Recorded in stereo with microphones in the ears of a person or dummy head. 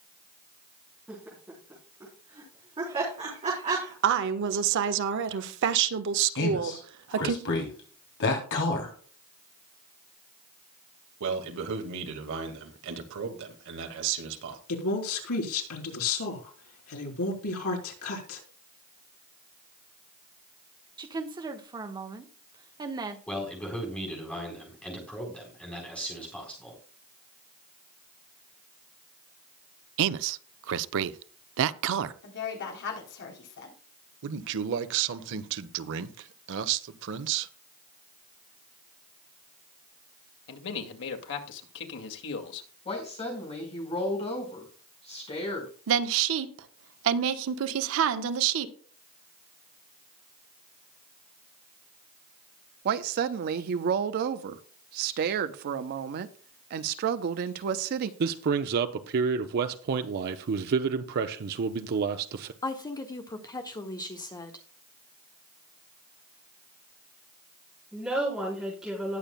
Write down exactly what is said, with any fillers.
I was a sizar at a fashionable school. Amos, first breed, that color. Well, it behooved me to divine them and to probe them, and that as soon as possible. It won't screech under the saw, and it won't be hard to cut. She considered for a moment, and then... Well, it behooved me to divine them and to probe them, and that as soon as possible. Amos, Chris breathed. That color. A very bad habit, sir, he said. Wouldn't you like something to drink? Asked the prince. And Minnie had made a practice of kicking his heels. Quite suddenly he rolled over, stared. Then sheep, and made him put his hand on the sheep. Quite suddenly he rolled over, stared for a moment, and struggled into a sitting. This brings up a period of West Point life whose vivid impressions will be the last to fade. I think of you perpetually, she said. No one had given a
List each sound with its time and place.
1.1 s laughter: 10° right (ahead or behind), 4 m; by 3.9 s 45° right (ahead or behind), 4.5 m
4.0 s a woman speaking: 70° right (ahead or behind), 1.1 m
6.3 s a man speaking: 60° left (ahead or behind), 3 m
11.2 s a man speaking: 75° right (ahead or behind), 1.9 m
14.7 s a woman speaking: 90° left, 4 m
21.0 s a woman speaking: 25° right (ahead or behind), 1.3 m
23.3 s a man speaking: 5° left (ahead or behind), 4 m
30.0 s a man speaking: 65° right (ahead or behind), 0.7 m
32.2 s a woman speaking: 60° left (ahead or behind), 3.5 m
34.2 s a man speaking: 60° right (ahead or behind), 1.0 m
40.5 s a man speaking: 70° left (ahead or behind), 2 m
42.9 s a woman speaking: 30° left (ahead or behind), 5 m
45.9 s a woman speaking: 70° right (ahead or behind), 1.2 m
52.9 s a woman speaking: 50° right (ahead or behind), 0.6 m
58.2 s a man speaking: 50° right (ahead or behind), 0.7 m
62.6 s a woman speaking: 20° left (ahead or behind), 1.5 m
67.9 s a woman speaking: 5° right (ahead or behind), 4.5 m